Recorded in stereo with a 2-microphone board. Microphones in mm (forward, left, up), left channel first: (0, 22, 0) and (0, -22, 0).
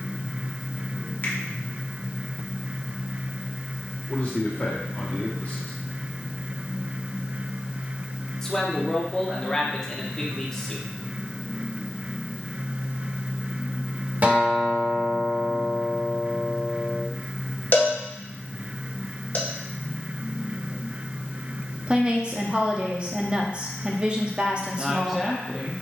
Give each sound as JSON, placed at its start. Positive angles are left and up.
{"t": 1.2, "sound": "a finger snap", "side_deg": 45, "distance_m": 1.0}
{"t": 4.1, "sound": "a man speaking", "side_deg": 35, "distance_m": 0.8}
{"t": 8.4, "sound": "a man speaking", "side_deg": 10, "distance_m": 0.8}
{"t": 14.2, "sound": "a guitar", "side_deg": -35, "distance_m": 1.0}
{"t": 17.7, "sound": "a cowbell", "side_deg": 45, "distance_m": 0.8}
{"t": 21.9, "sound": "a woman speaking", "side_deg": -25, "distance_m": 0.6}
{"t": 24.8, "sound": "a woman speaking", "side_deg": -5, "distance_m": 0.7}